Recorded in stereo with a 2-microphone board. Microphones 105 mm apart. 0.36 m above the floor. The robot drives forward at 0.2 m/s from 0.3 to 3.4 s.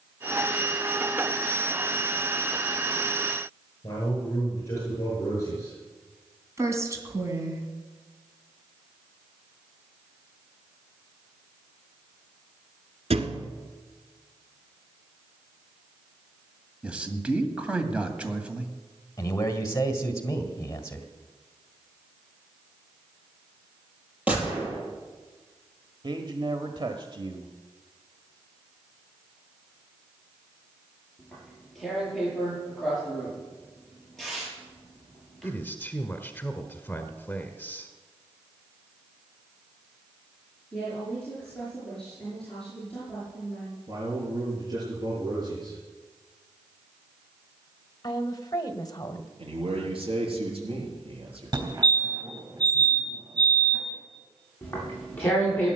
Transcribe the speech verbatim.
First quarter. Yes, indeed, cried Dot joyfully. Anywhere you say suits me, he answered. Age never touched you. Carrying paper across the room. It is too much trouble to find a place. We had only to express a wish, and Natasha would jump up and run. My own room is just above Rosie's. I am afraid, Miss Holland. Anywhere you say suits me, he answered. Carrying paper.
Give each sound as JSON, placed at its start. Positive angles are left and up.
{"t": 3.8, "sound": "a man speaking", "side_deg": 30, "distance_m": 6.0}
{"t": 6.6, "sound": "a woman speaking", "side_deg": -30, "distance_m": 3.0}
{"t": 13.1, "sound": "a thud", "side_deg": -80, "distance_m": 1.6}
{"t": 16.8, "sound": "a man speaking", "side_deg": -10, "distance_m": 2.0}
{"t": 19.2, "sound": "a man speaking", "side_deg": 30, "distance_m": 1.9}
{"t": 24.3, "sound": "a gunshot", "side_deg": -10, "distance_m": 9.5}
{"t": 26.0, "sound": "a man speaking", "side_deg": -50, "distance_m": 1.3}
{"t": 31.2, "sound": "tearing paper", "side_deg": 5, "distance_m": 9.5}
{"t": 35.4, "sound": "a man speaking", "side_deg": 20, "distance_m": 1.4}
{"t": 40.7, "sound": "a woman speaking", "side_deg": 5, "distance_m": 6.5}
{"t": 43.9, "sound": "a man speaking", "side_deg": -40, "distance_m": 6.5}
{"t": 48.0, "sound": "a woman speaking", "side_deg": 35, "distance_m": 1.6}
{"t": 49.4, "sound": "a man speaking", "side_deg": -60, "distance_m": 7.0}
{"t": 51.5, "sound": "a fire alarm", "side_deg": -45, "distance_m": 3.5}
{"t": 54.6, "sound": "tearing paper", "side_deg": 15, "distance_m": 9.0}